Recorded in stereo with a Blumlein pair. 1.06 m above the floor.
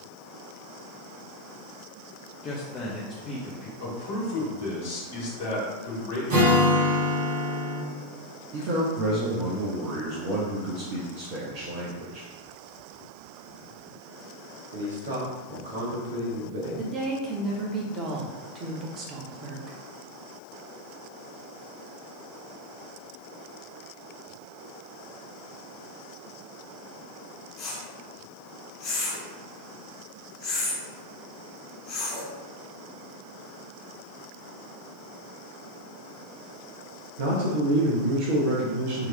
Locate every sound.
2.4 s a man speaking: 25° left, 0.8 m
3.8 s a man speaking: 50° left, 1.9 m
6.3 s a guitar: 45° right, 1.9 m
8.5 s a man speaking: 40° right, 0.9 m
14.7 s a man speaking: 60° right, 1.6 m
16.8 s a woman speaking: 25° right, 1.1 m
27.6 s a whoosh: 35° left, 2 m
37.2 s a man speaking: 50° right, 0.9 m